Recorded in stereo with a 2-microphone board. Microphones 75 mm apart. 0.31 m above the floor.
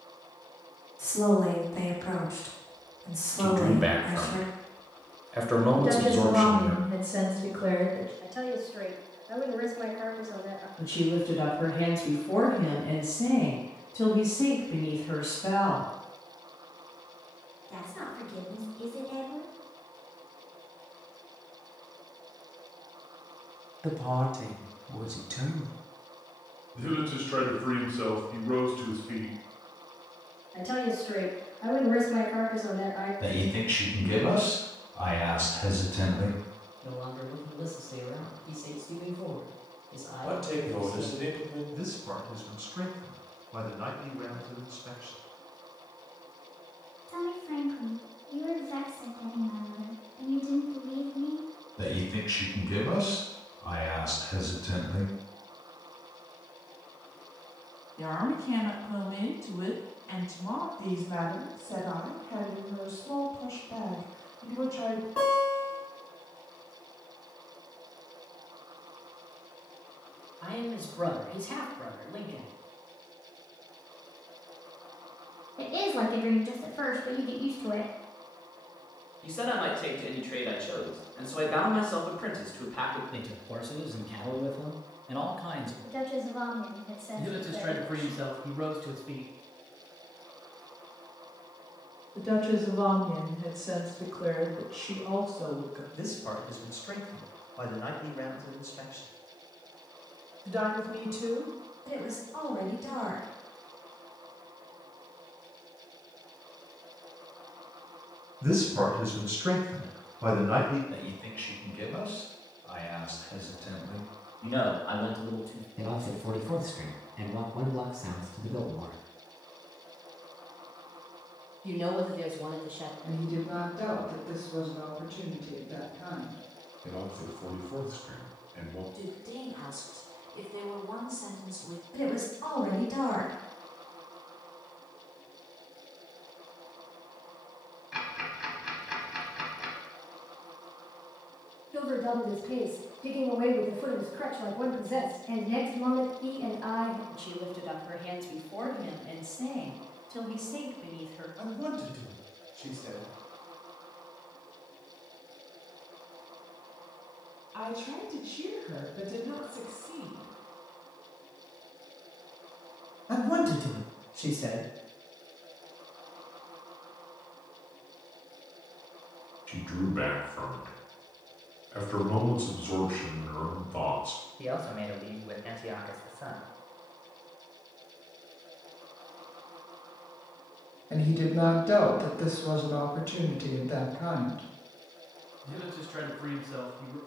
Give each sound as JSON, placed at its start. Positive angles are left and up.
{"t": 1.0, "sound": "a woman speaking", "side_deg": 40, "distance_m": 1.6}
{"t": 3.4, "sound": "a man speaking", "side_deg": -5, "distance_m": 0.9}
{"t": 5.8, "sound": "a woman speaking", "side_deg": -20, "distance_m": 1.5}
{"t": 8.2, "sound": "a woman speaking", "side_deg": -10, "distance_m": 1.3}
{"t": 10.8, "sound": "a woman speaking", "side_deg": 45, "distance_m": 1.2}
{"t": 17.7, "sound": "a woman speaking", "side_deg": 5, "distance_m": 2.5}
{"t": 23.8, "sound": "a woman speaking", "side_deg": -15, "distance_m": 1.4}
{"t": 26.8, "sound": "a man speaking", "side_deg": 15, "distance_m": 1.7}
{"t": 30.5, "sound": "a woman speaking", "side_deg": 30, "distance_m": 1.8}
{"t": 33.2, "sound": "a man speaking", "side_deg": 25, "distance_m": 1.8}
{"t": 36.8, "sound": "a man speaking", "side_deg": 35, "distance_m": 1.2}
{"t": 40.2, "sound": "a man speaking", "side_deg": 0, "distance_m": 1.5}
{"t": 41.7, "sound": "a man speaking", "side_deg": -25, "distance_m": 1.2}
{"t": 47.1, "sound": "a woman speaking", "side_deg": 30, "distance_m": 1.8}
{"t": 51.8, "sound": "a man speaking", "side_deg": 55, "distance_m": 1.9}
{"t": 58.0, "sound": "a woman speaking", "side_deg": 40, "distance_m": 1.7}
{"t": 60.8, "sound": "a woman speaking", "side_deg": 45, "distance_m": 1.9}
{"t": 65.2, "sound": "a guitar", "side_deg": 15, "distance_m": 2.0}
{"t": 70.4, "sound": "a man speaking", "side_deg": 20, "distance_m": 0.9}
{"t": 75.6, "sound": "a woman speaking", "side_deg": 50, "distance_m": 1.4}
{"t": 79.2, "sound": "a man speaking", "side_deg": 15, "distance_m": 1.1}
{"t": 83.1, "sound": "a man speaking", "side_deg": 5, "distance_m": 0.8}
{"t": 85.8, "sound": "a woman speaking", "side_deg": 5, "distance_m": 1.3}
{"t": 87.2, "sound": "a man speaking", "side_deg": -15, "distance_m": 1.5}
{"t": 92.2, "sound": "a woman speaking", "side_deg": 5, "distance_m": 0.9}
{"t": 95.9, "sound": "a man speaking", "side_deg": 35, "distance_m": 1.0}
{"t": 100.5, "sound": "a woman speaking", "side_deg": -15, "distance_m": 1.0}
{"t": 101.8, "sound": "a woman speaking", "side_deg": 45, "distance_m": 1.9}
{"t": 108.4, "sound": "a man speaking", "side_deg": -25, "distance_m": 1.4}
{"t": 110.9, "sound": "a man speaking", "side_deg": 25, "distance_m": 1.0}
{"t": 114.4, "sound": "a man speaking", "side_deg": 45, "distance_m": 1.2}
{"t": 115.8, "sound": "a man speaking", "side_deg": -20, "distance_m": 1.8}
{"t": 121.6, "sound": "a woman speaking", "side_deg": -20, "distance_m": 1.0}
{"t": 123.0, "sound": "a woman speaking", "side_deg": 5, "distance_m": 1.9}
{"t": 126.8, "sound": "a man speaking", "side_deg": 20, "distance_m": 1.0}
{"t": 128.9, "sound": "a woman speaking", "side_deg": 50, "distance_m": 1.6}
{"t": 131.9, "sound": "a woman speaking", "side_deg": 55, "distance_m": 1.6}
{"t": 137.9, "sound": "ticking", "side_deg": -10, "distance_m": 0.9}
{"t": 141.7, "sound": "a woman speaking", "side_deg": 20, "distance_m": 2.0}
{"t": 147.1, "sound": "a woman speaking", "side_deg": 5, "distance_m": 1.2}
{"t": 151.4, "sound": "a man speaking", "side_deg": 0, "distance_m": 1.4}
{"t": 157.5, "sound": "a woman speaking", "side_deg": -20, "distance_m": 1.9}
{"t": 163.1, "sound": "a man speaking", "side_deg": 35, "distance_m": 1.4}
{"t": 169.5, "sound": "a man speaking", "side_deg": 25, "distance_m": 1.3}
{"t": 174.4, "sound": "a man speaking", "side_deg": -5, "distance_m": 0.9}
{"t": 180.9, "sound": "a woman speaking", "side_deg": 35, "distance_m": 1.2}
{"t": 185.4, "sound": "a man speaking", "side_deg": 0, "distance_m": 2.5}